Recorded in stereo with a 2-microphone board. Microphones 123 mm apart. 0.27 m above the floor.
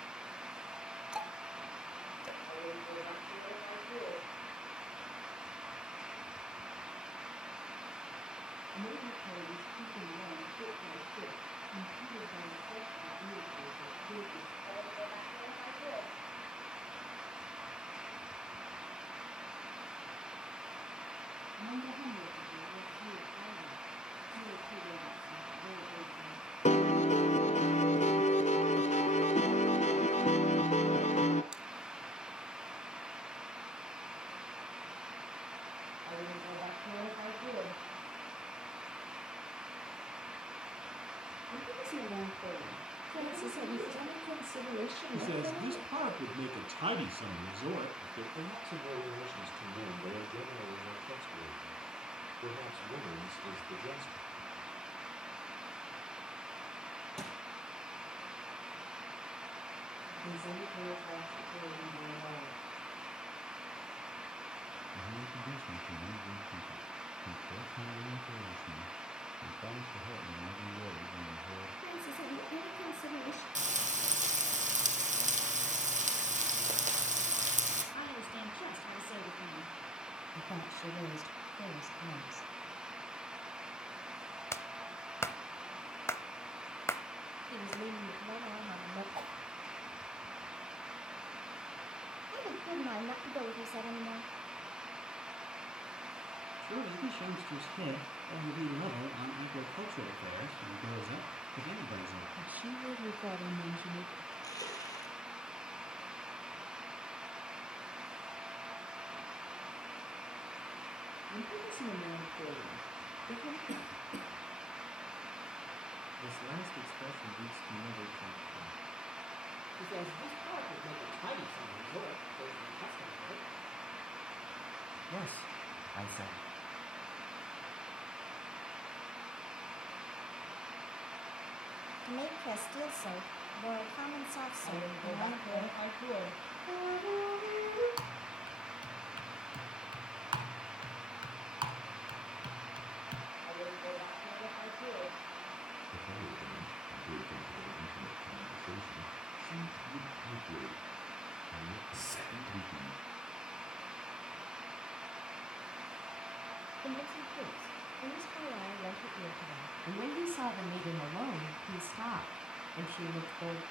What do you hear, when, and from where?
1.1 s ticking: 10° right (ahead or behind), 1.8 m
2.5 s a woman speaking: 50° left (ahead or behind), 6 m
8.7 s a woman speaking: 5° left (ahead or behind), 4.5 m
14.6 s a woman speaking: 10° left (ahead or behind), 9 m
21.6 s a woman speaking: 70° right (ahead or behind), 4.5 m
26.6 s a piano: 70° left (ahead or behind), 0.9 m
31.5 s chewing: 10° right (ahead or behind), 0.9 m
36.0 s a woman speaking: 45° right (ahead or behind), 2.5 m
41.5 s a woman speaking: 5° right (ahead or behind), 5.5 m
43.1 s a woman speaking: 45° right (ahead or behind), 7.5 m
45.1 s a man speaking: 50° right (ahead or behind), 3 m
48.4 s a man speaking: 45° right (ahead or behind), 7 m
57.2 s crushing: 5° left (ahead or behind), 5 m
60.1 s a woman speaking: 10° left (ahead or behind), 10 m
64.9 s a man speaking: 10° left (ahead or behind), 1.3 m
71.8 s a woman speaking: 75° left (ahead or behind), 4 m
73.5 s frying: 90° right, 2.5 m
77.9 s a woman speaking: 45° left (ahead or behind), 4 m
80.3 s a woman speaking: 25° left (ahead or behind), 1.9 m
84.5 s a clap: 20° left (ahead or behind), 0.9 m
87.5 s a woman speaking: 40° right (ahead or behind), 1.7 m
89.1 s a whoosh: 45° right (ahead or behind), 0.9 m
92.3 s a woman speaking: 25° right (ahead or behind), 1.5 m
96.6 s a man speaking: 55° right (ahead or behind), 3 m
102.4 s a woman speaking: 15° right (ahead or behind), 1.1 m
104.3 s crushing: 30° left (ahead or behind), 1.8 m
111.3 s a woman speaking: 40° left (ahead or behind), 4 m
113.7 s a cough: 75° right (ahead or behind), 4 m
116.2 s a man speaking: 20° right (ahead or behind), 3 m
119.8 s a man speaking: 10° left (ahead or behind), 7 m
125.1 s a man speaking: 10° left (ahead or behind), 1.5 m
132.1 s a woman speaking: 35° left (ahead or behind), 1.4 m
134.6 s a woman speaking: 55° left (ahead or behind), 1.5 m
136.7 s a flute: 45° right (ahead or behind), 8 m
138.0 s typing on a keyboard: 40° right (ahead or behind), 1.5 m
143.4 s a woman speaking: 45° left (ahead or behind), 9.5 m
145.9 s a man speaking: 45° right (ahead or behind), 4 m
151.9 s whispering: centre (ahead or behind), 5 m
156.8 s a woman speaking: 10° left (ahead or behind), 1.3 m
159.8 s a woman speaking: 15° right (ahead or behind), 2.5 m